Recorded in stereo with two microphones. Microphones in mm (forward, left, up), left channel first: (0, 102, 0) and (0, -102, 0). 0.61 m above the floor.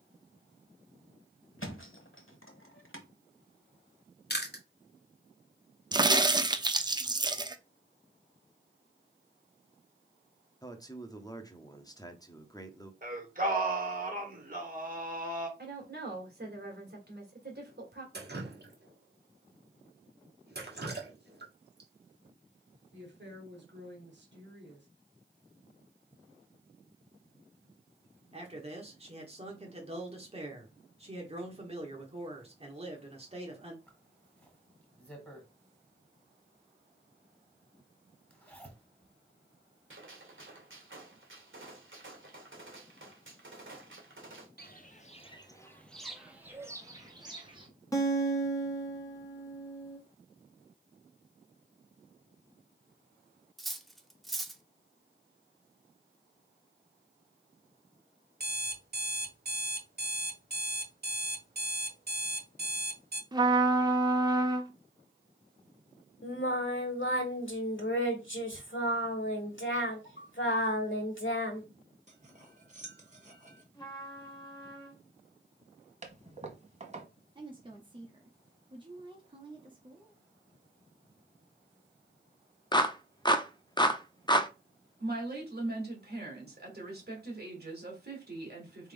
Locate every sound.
1.6 s a thud: 75° left (ahead or behind), 0.9 m
4.3 s chewing: 50° left (ahead or behind), 1.0 m
5.9 s a crack: 20° right (ahead or behind), 0.5 m
10.6 s a man speaking: 15° left (ahead or behind), 0.8 m
13.0 s singing: 40° right (ahead or behind), 1.4 m
15.6 s a woman speaking: 50° right (ahead or behind), 2 m
18.1 s dripping: 50° right (ahead or behind), 1.3 m
22.9 s a woman speaking: 60° right (ahead or behind), 1.9 m
28.3 s a man speaking: 30° right (ahead or behind), 1.2 m
33.9 s a zipper: 5° left (ahead or behind), 1.4 m
39.9 s a gunshot: 70° right (ahead or behind), 1.6 m
44.6 s footsteps: 50° left (ahead or behind), 0.9 m; by 47.7 s 25° right (ahead or behind), 1.7 m
47.9 s a guitar: 15° left (ahead or behind), 1.3 m
53.6 s cutlery clinking: centre (ahead or behind), 0.6 m
58.4 s an alarm clock: 50° right (ahead or behind), 0.9 m
63.3 s a trumpet: 20° right (ahead or behind), 0.6 m
66.2 s singing: 65° left (ahead or behind), 1.2 m
72.1 s cutlery clinking: 35° right (ahead or behind), 1.1 m
73.7 s a trumpet: 20° left (ahead or behind), 1.9 m
76.0 s a toilet flushing: 30° right (ahead or behind), 1.0 m
77.3 s a woman speaking: 25° right (ahead or behind), 0.8 m
82.7 s a clap: 20° left (ahead or behind), 0.5 m
85.0 s a woman speaking: 50° right (ahead or behind), 2 m